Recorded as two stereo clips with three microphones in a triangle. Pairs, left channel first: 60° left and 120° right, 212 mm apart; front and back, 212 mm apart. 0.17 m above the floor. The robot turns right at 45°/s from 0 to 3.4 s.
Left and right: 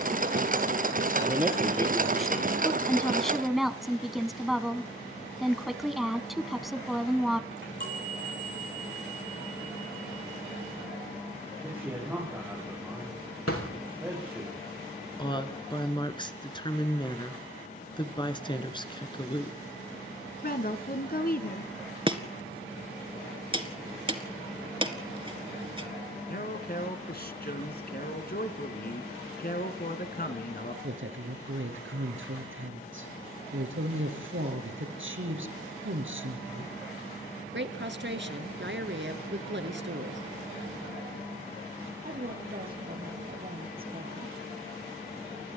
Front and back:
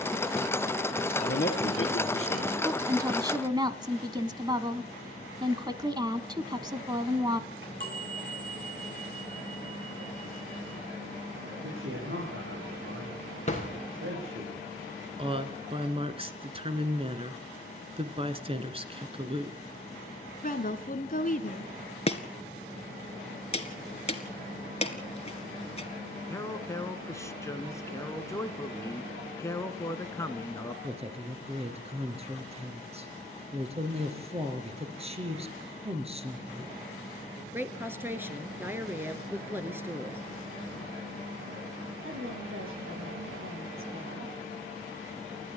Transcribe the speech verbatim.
When every liquid mixture. Cook until the sugar melts and begins to bubble. Then quickly add two cups of boiling water. Awed by Mark's determined manner, the bystanders kept aloof. Randolph wouldn't go either. Carol, carol, Christians, carol joyfully, carol for the coming of... With every blade coming to an end, there was only a flaw that achieves constantly. Great prostration, diarrhea with bloody stools. Everyone does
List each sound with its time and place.
1.2 s a man speaking: 50° right, 4.5 m; by 2.5 s 15° left, 4.5 m
2.6 s a woman speaking: 120° left, 1.3 m; by 7.4 s 150° left, 1.3 m
7.5 s a chime: 150° right, 5.5 m
11.6 s a man speaking: 160° left, 7 m
13.5 s a thud: 60° left, 6 m
15.2 s a woman speaking: 120° left, 1.9 m
20.4 s a woman speaking: 35° left, 1.8 m
22.1 s chopping: 55° right, 1.7 m
26.3 s a man speaking: 75° left, 1.8 m
30.8 s a woman speaking: 120° right, 3.5 m
37.5 s a woman speaking: 100° right, 2.5 m
42.0 s a woman speaking: 165° right, 4 m